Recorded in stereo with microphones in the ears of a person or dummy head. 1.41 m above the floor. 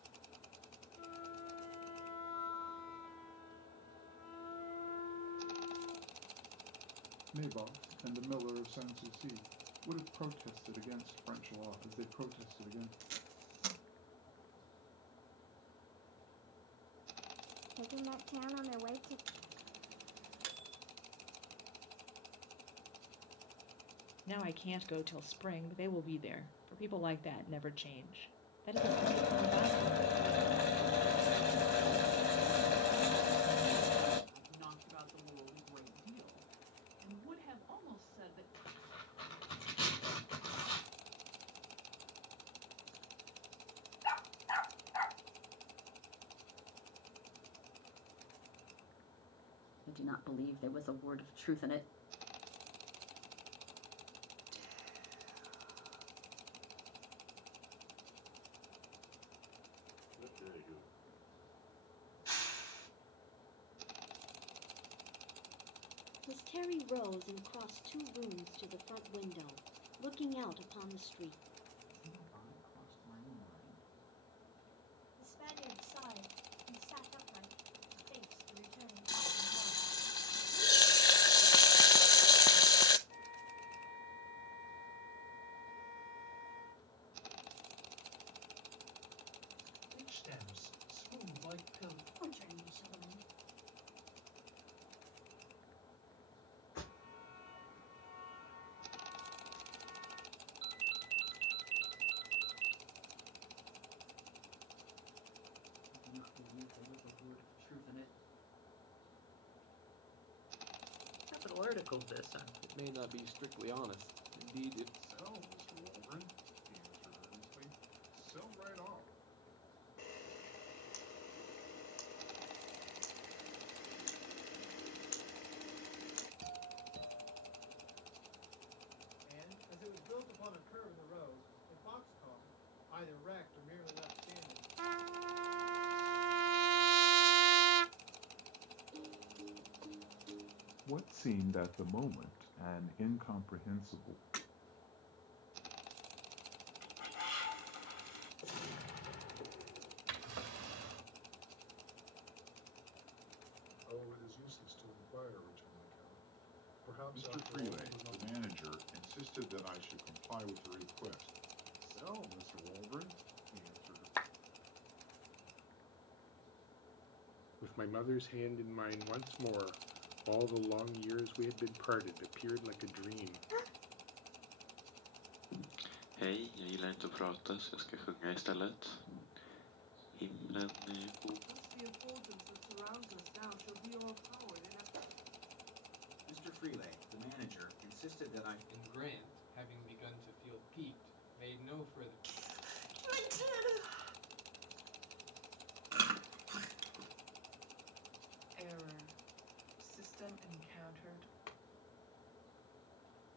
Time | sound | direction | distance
0.9 | a flute | 45° left (ahead or behind) | 5.5 m
7.3 | a man speaking | 40° right (ahead or behind) | 1.1 m
13.0 | tape being pulled | 55° right (ahead or behind) | 1.3 m
17.8 | a woman speaking | 65° right (ahead or behind) | 0.6 m
19.3 | a microwave | 70° right (ahead or behind) | 0.9 m
24.3 | a woman speaking | 40° left (ahead or behind) | 1.0 m
28.8 | a drill | 45° left (ahead or behind) | 3.5 m
34.3 | a woman speaking | 50° right (ahead or behind) | 2.5 m
38.5 | tearing paper | 25° left (ahead or behind) | 4 m
44.0 | a dog barking | 15° left (ahead or behind) | 7 m
49.9 | a woman speaking | 75° left (ahead or behind) | 1.0 m
54.5 | whispering | 80° right | 2.0 m
60.2 | a rattle | 15° left (ahead or behind) | 6.5 m
66.3 | a woman speaking | 35° left (ahead or behind) | 1.2 m
71.9 | a man speaking | 10° left (ahead or behind) | 3 m
75.2 | a woman speaking | 25° left (ahead or behind) | 5 m
79.1 | frying | 20° left (ahead or behind) | 0.6 m
83.1 | a flute | 65° left (ahead or behind) | 4.5 m
89.9 | a man speaking | 35° left (ahead or behind) | 6 m
92.1 | a woman speaking | 10° left (ahead or behind) | 6 m
96.8 | an alarm | 70° left (ahead or behind) | 3.5 m
100.6 | a ringtone | 25° right (ahead or behind) | 0.8 m
105.9 | a woman speaking | 40° left (ahead or behind) | 4 m
111.3 | a man speaking | 75° left (ahead or behind) | 1.6 m
112.6 | a man speaking | 35° right (ahead or behind) | 1.0 m
115.0 | a man speaking | 5° right (ahead or behind) | 4 m
120.0 | a camera shutter | 50° left (ahead or behind) | 1.4 m
126.4 | a doorbell | 55° right (ahead or behind) | 1.9 m
129.3 | a man speaking | 45° left (ahead or behind) | 2.5 m
134.8 | a trumpet | 60° right (ahead or behind) | 0.6 m
138.9 | a piano | 30° right (ahead or behind) | 2 m
140.9 | a man speaking | 40° left (ahead or behind) | 0.6 m
144.3 | breaking glass | 70° left (ahead or behind) | 5 m
146.8 | a bird | 55° left (ahead or behind) | 3 m
148.4 | an explosion | 50° left (ahead or behind) | 1.4 m
150.1 | a drawer | 75° right (ahead or behind) | 2.5 m
153.9 | a man speaking | 20° left (ahead or behind) | 6.5 m
157.1 | a man speaking | 5° right (ahead or behind) | 3 m
161.8 | a man speaking | 20° right (ahead or behind) | 1.2 m
164.2 | a clap | 10° left (ahead or behind) | 0.8 m
167.6 | a man speaking | 70° left (ahead or behind) | 1.1 m
173.5 | a gasp | 30° left (ahead or behind) | 0.9 m
175.5 | singing | 60° left (ahead or behind) | 1.0 m
181.5 | a woman speaking | 55° right (ahead or behind) | 3 m
184.9 | a whoosh | 65° right (ahead or behind) | 0.8 m
186.3 | a man speaking | 60° left (ahead or behind) | 4.5 m
188.7 | a man speaking | 35° left (ahead or behind) | 4 m
192.2 | a sneeze | 75° right (ahead or behind) | 2 m
195.9 | chewing | 15° right (ahead or behind) | 1.3 m
198.5 | a woman speaking | 5° right (ahead or behind) | 3 m
201.5 | boiling | 70° left (ahead or behind) | 1.2 m